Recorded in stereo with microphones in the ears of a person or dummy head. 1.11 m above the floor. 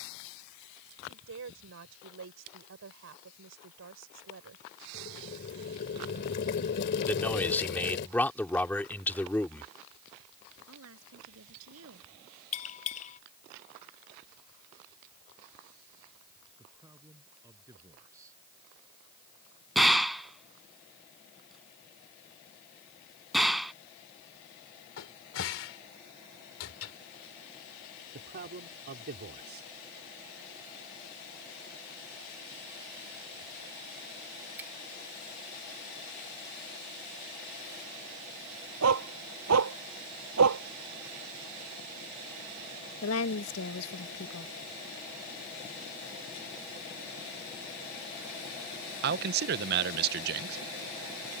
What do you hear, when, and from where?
1.0 s a woman speaking: 65° right (ahead or behind)
4.9 s boiling: 55° left (ahead or behind)
7.1 s a man speaking: 10° left (ahead or behind)
10.7 s a woman speaking: 85° right
12.5 s a bell: 40° left (ahead or behind)
16.6 s a man speaking: 20° right (ahead or behind)
19.8 s a gunshot: centre (ahead or behind)
25.0 s a cupboard door: 80° left
28.1 s a man speaking: 50° right (ahead or behind)
34.6 s a finger snap: 10° right (ahead or behind)
38.8 s a dog barking: 80° right
43.0 s a woman speaking: 70° left (ahead or behind)
49.0 s a man speaking: 50° right (ahead or behind)